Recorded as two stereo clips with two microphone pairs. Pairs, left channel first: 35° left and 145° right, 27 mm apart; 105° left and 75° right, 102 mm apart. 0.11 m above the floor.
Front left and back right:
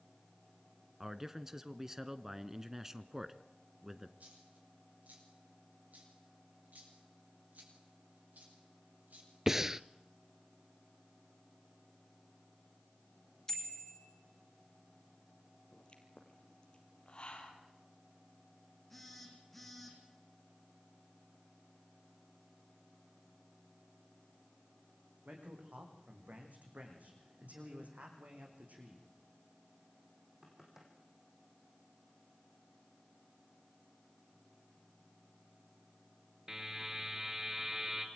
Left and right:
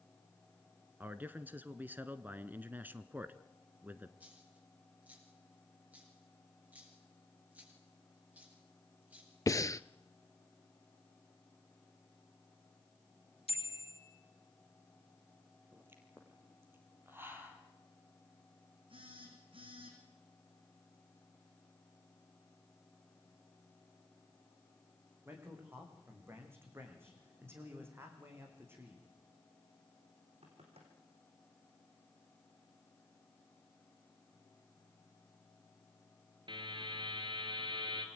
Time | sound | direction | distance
1.0 | a man speaking | 105° right | 1.2 m
4.2 | a dropped coin | 145° right | 9.5 m
9.5 | breathing | 150° left | 0.6 m
13.5 | a bicycle bell | 110° left | 3.5 m
15.7 | a pop | 5° right | 3.5 m
18.9 | a phone buzzing | 45° right | 5.5 m
25.2 | a man speaking | 140° right | 6.5 m
30.4 | knocking | 70° right | 6 m
36.5 | a buzzer | 75° right | 2.5 m